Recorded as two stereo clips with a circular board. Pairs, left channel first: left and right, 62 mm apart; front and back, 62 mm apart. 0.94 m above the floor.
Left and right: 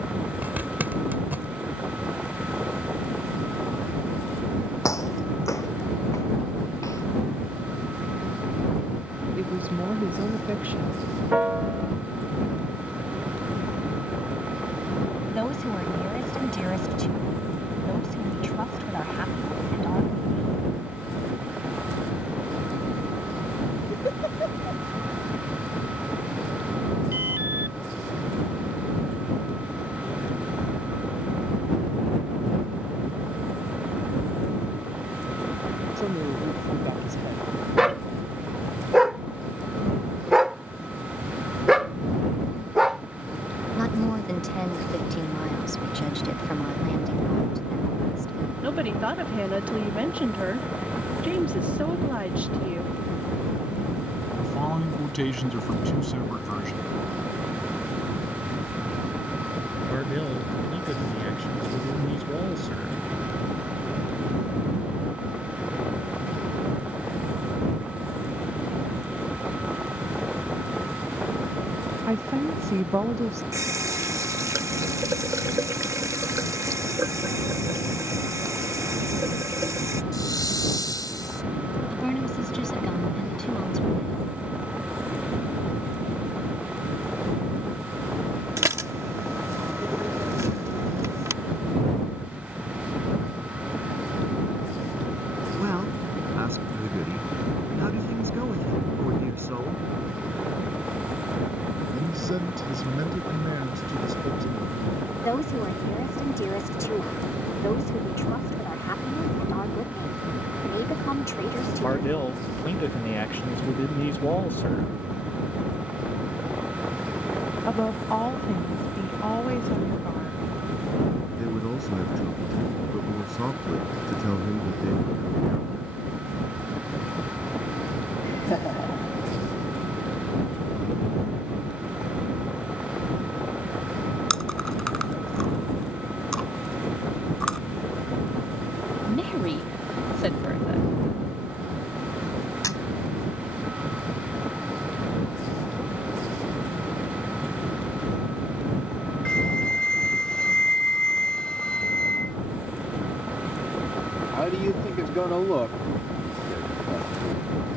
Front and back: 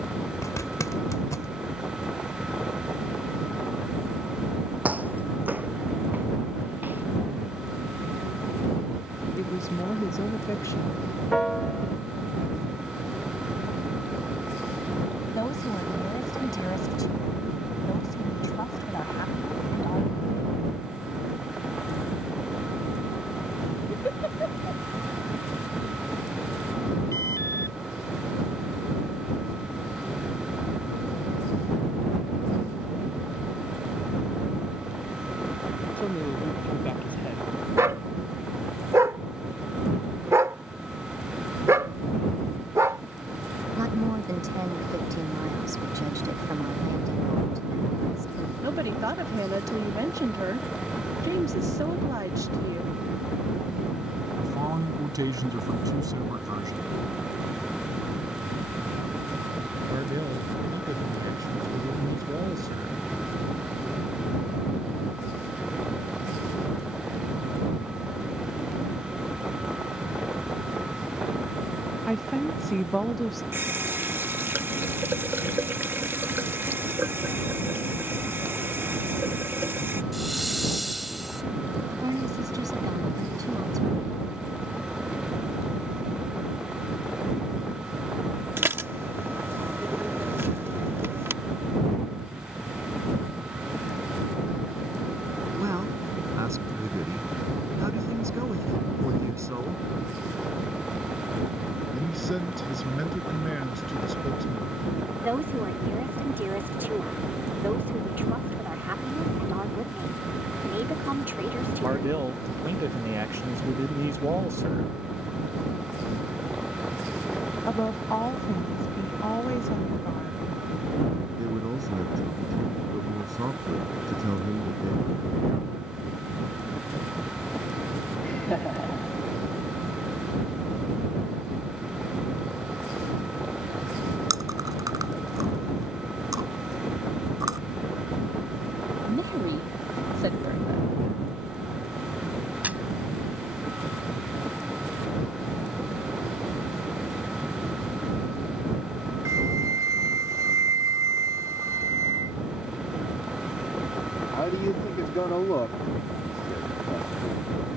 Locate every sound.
0.4 s a zipper: 30° right
4.8 s footsteps: 120° left
9.3 s a woman speaking: 30° right
11.3 s a piano: 70° right
15.3 s a woman speaking: 10° left
23.9 s a giggle: 55° left
27.1 s an alarm: 35° right
36.0 s a man speaking: 65° right
37.8 s a dog barking: 170° right
43.8 s a woman speaking: 170° left
48.6 s a woman speaking: 160° right
54.4 s a man speaking: 175° left
59.9 s a man speaking: 175° left
72.1 s a woman speaking: 90° right
73.5 s a running tap: 125° right
80.1 s a hiss: 90° left
81.9 s a woman speaking: 170° left
88.6 s dishes clattering: 130° right
95.6 s a man speaking: 140° right
101.9 s a man speaking: 90° right
105.2 s a woman speaking: 125° left
111.8 s a man speaking: 145° left
117.7 s a woman speaking: 25° left
121.4 s a man speaking: 175° right
128.2 s laughter: 65° left
134.3 s chewing: 170° left
139.0 s a woman speaking: 175° left
142.6 s a camera shutter: 115° left
149.2 s a flute: 160° left
154.3 s a man speaking: 15° left